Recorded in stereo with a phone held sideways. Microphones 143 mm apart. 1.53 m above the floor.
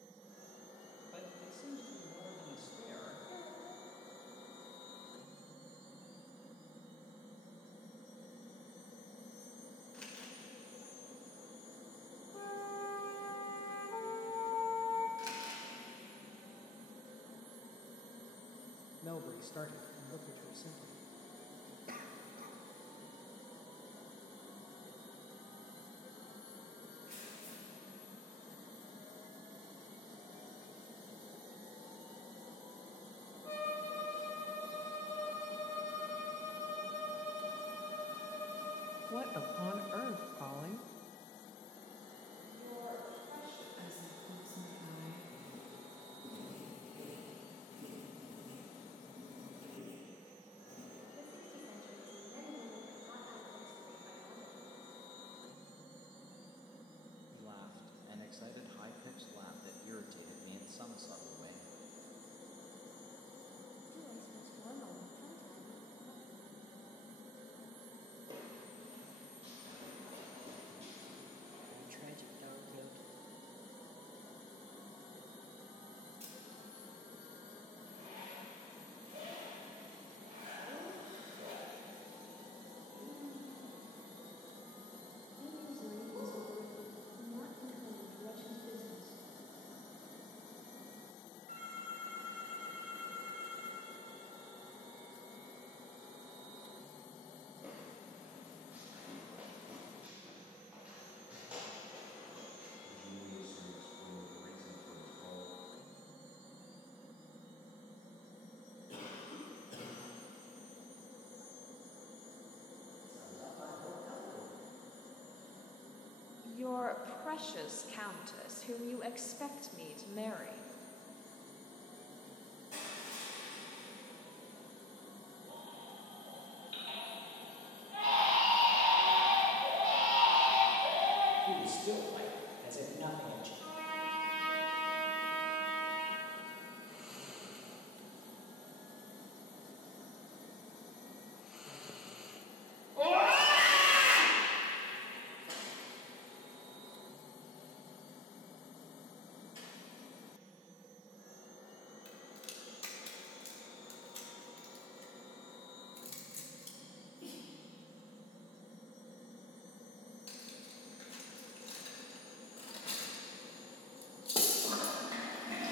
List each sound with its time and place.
1.1 s a man speaking: 5° left (ahead or behind), 1.4 m
3.3 s a child speaking: 40° left (ahead or behind), 0.8 m
9.9 s crumpling: 10° left (ahead or behind), 1.4 m
12.3 s a flute: 30° left (ahead or behind), 0.8 m
15.2 s crumpling: 25° right (ahead or behind), 1.6 m
19.0 s a man speaking: 30° left (ahead or behind), 0.6 m
21.9 s a cough: 85° right, 0.9 m
27.1 s tearing paper: 85° right, 3 m
33.5 s a violin: 20° left (ahead or behind), 1.4 m
39.1 s a woman speaking: 10° right (ahead or behind), 0.5 m
42.4 s a woman speaking: 80° right, 2.5 m
43.8 s a woman speaking: 80° right, 0.8 m
45.3 s writing: 50° right (ahead or behind), 2 m
51.2 s a woman speaking: 25° right (ahead or behind), 2.5 m
57.3 s a man speaking: 30° right (ahead or behind), 0.6 m
63.9 s a woman speaking: 15° left (ahead or behind), 1.1 m
68.3 s footsteps: 30° right (ahead or behind), 1.7 m; by 71.6 s 45° right (ahead or behind), 5 m
71.7 s a man speaking: 80° right, 0.5 m
76.2 s a camera shutter: 45° right (ahead or behind), 1.3 m
77.9 s a zipper: 80° right, 3 m
80.5 s laughter: 60° right (ahead or behind), 3.5 m
85.4 s a woman speaking: 5° left (ahead or behind), 2.5 m
91.5 s a phone ringing: 80° left, 2 m
97.6 s footsteps: 10° right (ahead or behind), 3 m
102.8 s a man speaking: 10° left (ahead or behind), 3 m
108.9 s a cough: 70° left (ahead or behind), 2.5 m
113.0 s a man speaking: 10° right (ahead or behind), 3.5 m
116.4 s a woman speaking: 5° left (ahead or behind), 0.6 m
122.7 s crushing: 65° left (ahead or behind), 3.5 m
125.5 s a baby crying: 75° right (ahead or behind), 2.5 m
131.5 s a man speaking: 65° right (ahead or behind), 1.9 m
133.6 s a trumpet: centre (ahead or behind), 3 m
136.9 s snoring: 5° right (ahead or behind), 0.5 m
143.0 s a scream: 10° right (ahead or behind), 1.1 m
145.5 s breaking glass: 40° right (ahead or behind), 2.5 m
152.1 s a crack: 40° left (ahead or behind), 1.3 m
157.0 s a sneeze: 70° left (ahead or behind), 1.5 m
160.3 s cutlery clinking: 40° left (ahead or behind), 1.2 m
164.6 s a toilet flushing: 35° right (ahead or behind), 3 m